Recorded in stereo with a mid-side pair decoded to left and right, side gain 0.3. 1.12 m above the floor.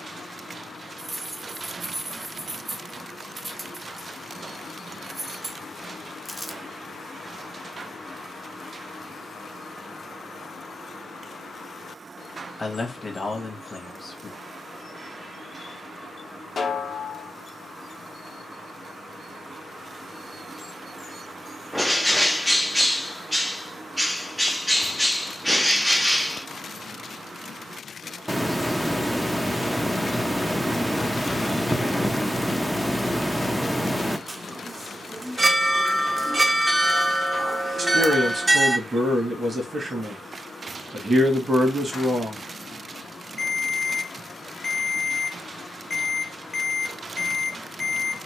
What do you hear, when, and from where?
1.0 s keys jangling: 60° right, 0.9 m
6.2 s crumpling: 10° right, 0.6 m
12.6 s a man speaking: 25° left, 1.2 m
16.6 s a snare drum: 50° left, 0.6 m
21.7 s a bird: 5° right, 0.5 m
28.3 s a hiss: 10° right, 0.6 m
34.3 s a chime: 30° right, 0.7 m
37.8 s a man speaking: 45° right, 1.0 m
43.4 s a ringtone: 45° left, 1.3 m